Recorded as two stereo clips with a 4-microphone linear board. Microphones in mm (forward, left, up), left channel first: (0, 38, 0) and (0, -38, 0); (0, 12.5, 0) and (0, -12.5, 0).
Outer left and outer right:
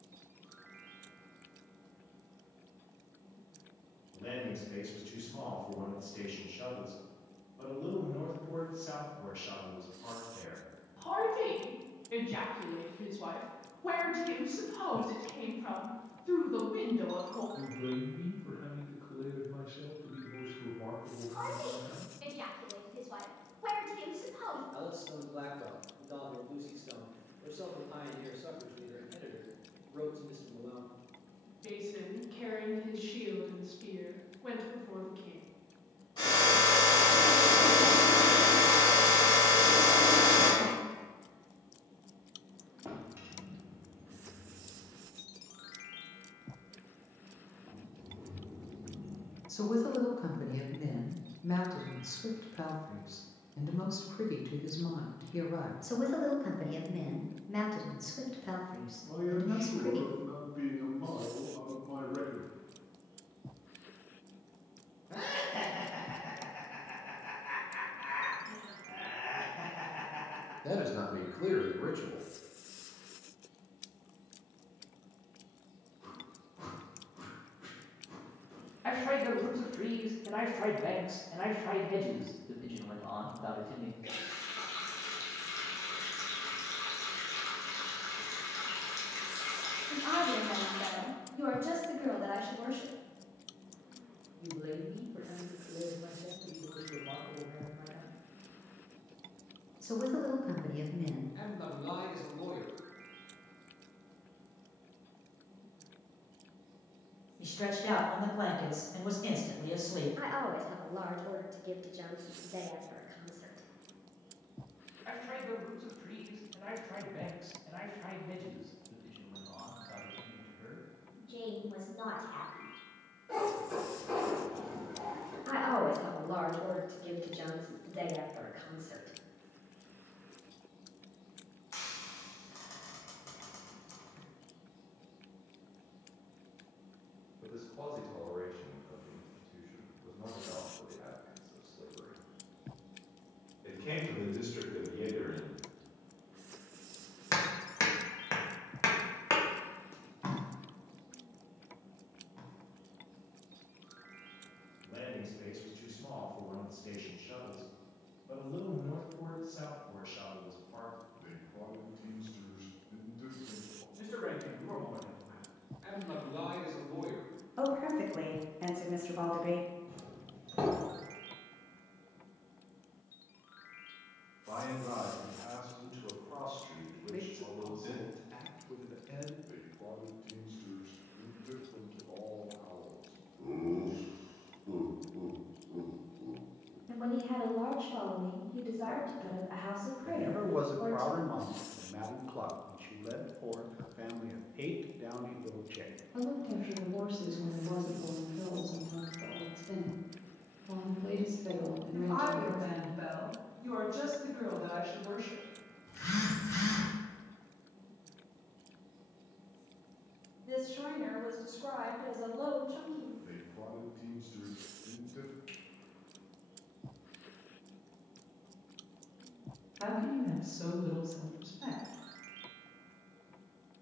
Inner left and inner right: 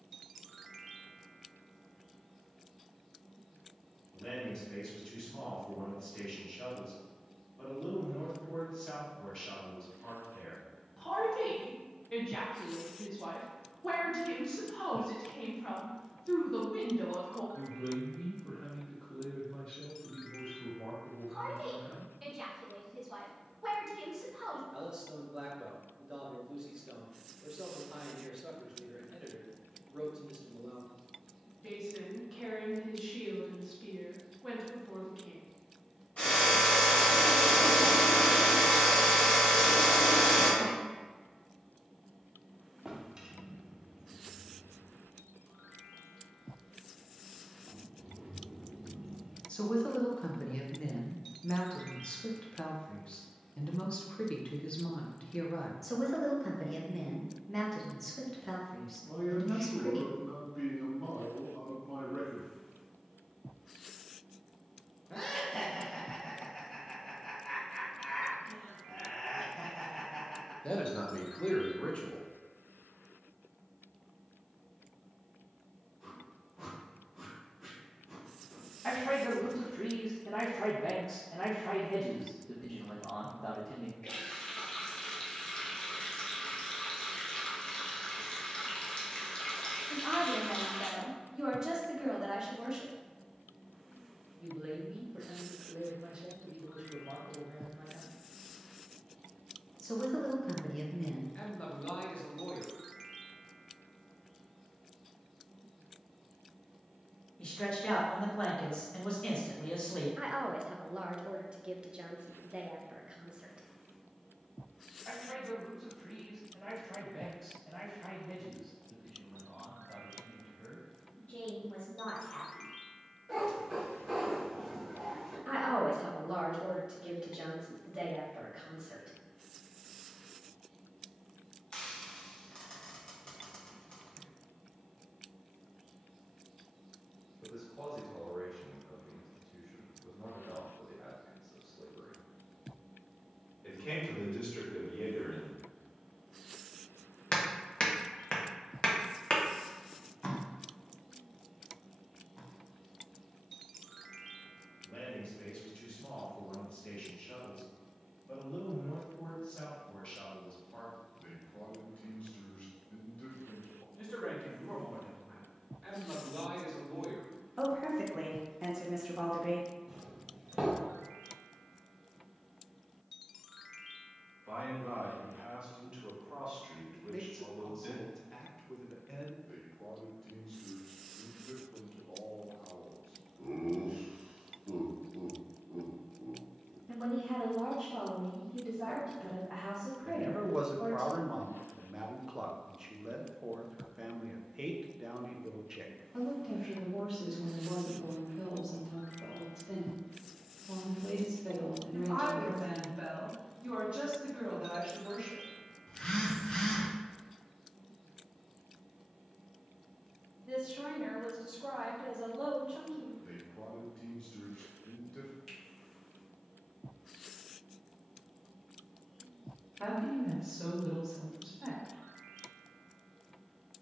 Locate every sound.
4.1 s a man speaking: 35° left (ahead or behind), 1.7 m
11.0 s a woman speaking: 25° left (ahead or behind), 0.6 m
17.5 s a man speaking: 35° left (ahead or behind), 1.1 m
21.3 s a woman speaking: 10° right (ahead or behind), 1.0 m
24.7 s a man speaking: 30° right (ahead or behind), 0.8 m
31.6 s a woman speaking: centre (ahead or behind), 1.2 m
36.2 s a drill: 75° left (ahead or behind), 1.7 m
40.6 s a snare drum: 75° right (ahead or behind), 0.8 m
42.9 s a drawer: 30° right (ahead or behind), 0.6 m
49.5 s a woman speaking: 45° left (ahead or behind), 0.6 m
55.8 s a woman speaking: 5° left (ahead or behind), 0.7 m
59.0 s a man speaking: 15° left (ahead or behind), 1.5 m
65.1 s laughter: 25° left (ahead or behind), 1.1 m
70.6 s a man speaking: 45° left (ahead or behind), 0.7 m
76.0 s a whoosh: 5° right (ahead or behind), 1.9 m
78.8 s a man speaking: 10° left (ahead or behind), 0.9 m
84.0 s a running tap: 40° left (ahead or behind), 0.7 m
89.9 s a woman speaking: 30° right (ahead or behind), 0.9 m
94.4 s a man speaking: 40° right (ahead or behind), 0.7 m
99.8 s a woman speaking: 10° left (ahead or behind), 0.6 m
101.3 s a man speaking: 65° left (ahead or behind), 0.8 m
107.4 s a man speaking: 45° left (ahead or behind), 1.1 m
110.2 s a woman speaking: 45° right (ahead or behind), 0.6 m
115.0 s a man speaking: 5° right (ahead or behind), 1.5 m
121.2 s a woman speaking: 80° left, 1.1 m
123.3 s a cat meowing: centre (ahead or behind), 1.8 m
125.5 s a woman speaking: 35° right (ahead or behind), 1.8 m
131.7 s frying: 35° left (ahead or behind), 0.8 m
137.4 s a man speaking: 5° right (ahead or behind), 1.4 m
143.6 s a man speaking: 55° left (ahead or behind), 1.8 m
147.3 s hammering: 40° left (ahead or behind), 0.6 m
149.9 s tape being pulled: 30° left (ahead or behind), 0.7 m
152.4 s tape being pulled: 5° right (ahead or behind), 0.6 m
154.8 s a man speaking: 50° left (ahead or behind), 1.2 m
161.2 s a man speaking: 75° left (ahead or behind), 1.1 m
164.0 s a man speaking: 30° left (ahead or behind), 0.8 m
165.8 s a man speaking: 10° right (ahead or behind), 1.4 m
167.6 s a woman speaking: 20° right (ahead or behind), 0.6 m
169.9 s a doorbell: 25° right (ahead or behind), 0.8 m
174.5 s a man speaking: 45° right (ahead or behind), 1.2 m
176.9 s a man speaking: 15° left (ahead or behind), 0.7 m
179.4 s a man speaking: 15° left (ahead or behind), 1.7 m
183.4 s laughter: 50° right (ahead or behind), 0.9 m
186.9 s a woman speaking: 20° right (ahead or behind), 0.9 m
190.1 s a man speaking: 20° right (ahead or behind), 0.5 m
196.1 s a woman speaking: 10° right (ahead or behind), 1.6 m
201.9 s a woman speaking: 45° right (ahead or behind), 1.4 m
205.9 s a phone buzzing: 35° left (ahead or behind), 0.7 m
210.4 s a woman speaking: 45° right (ahead or behind), 1.0 m
213.2 s a man speaking: 30° left (ahead or behind), 0.7 m
215.5 s a finger snap: 10° left (ahead or behind), 1.4 m
219.8 s a woman speaking: 15° right (ahead or behind), 1.2 m